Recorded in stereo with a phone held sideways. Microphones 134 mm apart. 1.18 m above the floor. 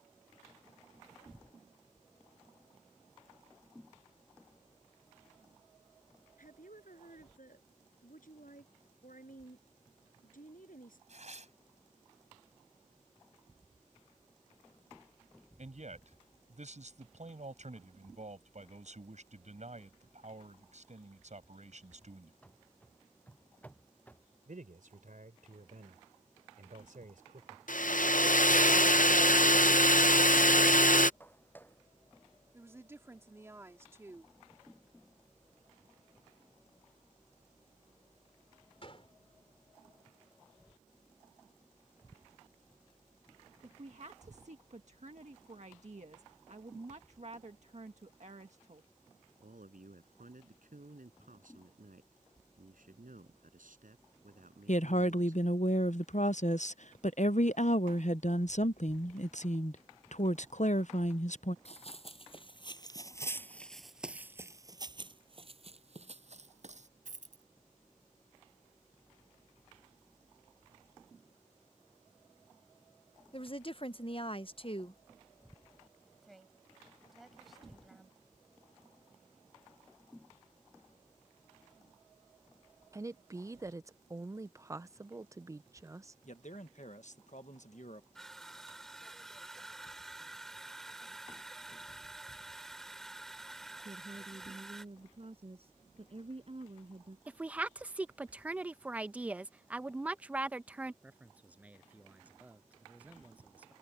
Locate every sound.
6.4 s a woman speaking: 90° left
11.1 s tearing paper: 60° right (ahead or behind)
15.6 s a man speaking: 60° right (ahead or behind)
22.4 s running footsteps: 10° left (ahead or behind)
24.5 s a man speaking: 85° right
27.7 s a hair dryer: 80° left
31.2 s footsteps: 15° left (ahead or behind)
32.5 s a woman speaking: 20° right (ahead or behind)
38.8 s a gunshot: 45° left (ahead or behind)
43.6 s a woman speaking: 60° right (ahead or behind)
49.4 s a man speaking: 85° right
54.7 s a woman speaking: 65° left (ahead or behind)
61.6 s running footsteps: 55° left (ahead or behind); by 66.9 s 60° right (ahead or behind)
67.0 s a dropped coin: 70° right (ahead or behind)
73.3 s a woman speaking: 45° left (ahead or behind)
76.2 s a woman speaking: centre (ahead or behind)
82.9 s a woman speaking: 25° right (ahead or behind)
86.2 s a man speaking: 65° left (ahead or behind)
88.2 s crushing: 5° left (ahead or behind)
93.8 s a woman speaking: 45° right (ahead or behind)
97.3 s a woman speaking: 10° right (ahead or behind)
101.0 s a man speaking: 10° right (ahead or behind)